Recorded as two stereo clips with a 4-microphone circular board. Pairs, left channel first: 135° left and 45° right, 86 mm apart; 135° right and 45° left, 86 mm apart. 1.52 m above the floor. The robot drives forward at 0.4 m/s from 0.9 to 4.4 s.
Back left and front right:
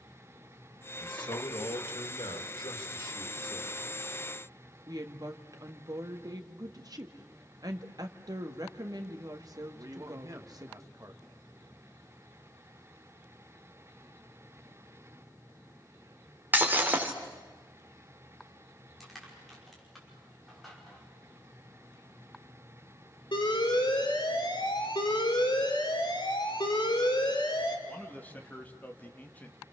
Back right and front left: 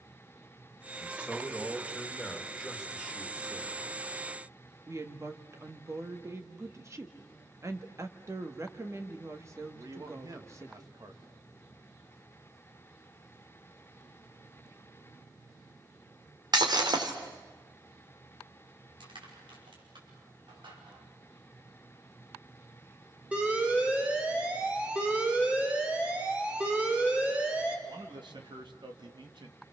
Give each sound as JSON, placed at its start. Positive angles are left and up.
{"t": 1.0, "sound": "a man speaking", "azimuth_deg": 120, "distance_m": 3.0}
{"t": 4.9, "sound": "a woman speaking", "azimuth_deg": -5, "distance_m": 2.0}
{"t": 9.7, "sound": "a man speaking", "azimuth_deg": 5, "distance_m": 2.5}
{"t": 16.5, "sound": "breaking glass", "azimuth_deg": 20, "distance_m": 2.5}
{"t": 19.0, "sound": "crushing", "azimuth_deg": 45, "distance_m": 5.5}
{"t": 23.3, "sound": "an alarm", "azimuth_deg": 120, "distance_m": 3.0}
{"t": 27.9, "sound": "a man speaking", "azimuth_deg": 65, "distance_m": 3.0}